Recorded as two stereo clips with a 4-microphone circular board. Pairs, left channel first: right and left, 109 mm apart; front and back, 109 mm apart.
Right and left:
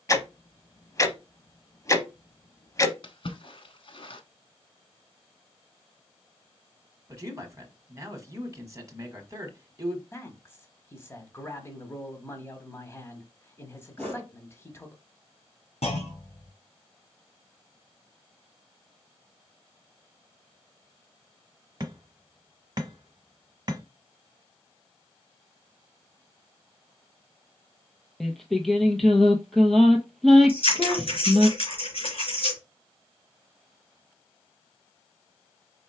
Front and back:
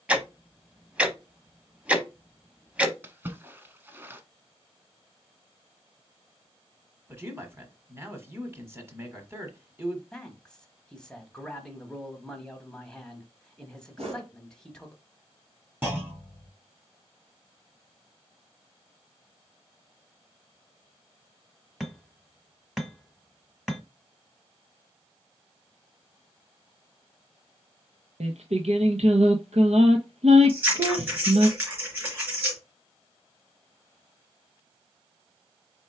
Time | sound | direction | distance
0.1 | ticking | 110° right | 0.7 m
3.0 | a splash | 110° right | 0.8 m
7.1 | a man speaking | 125° left | 1.2 m
10.1 | a man speaking | 75° right | 1.0 m
14.0 | a whoosh | 165° right | 2 m
15.8 | a clunk | 110° right | 2.5 m
21.8 | hammering | 95° left | 1.0 m
28.2 | singing | straight behind | 1.0 m
30.5 | scissors | 110° right | 3 m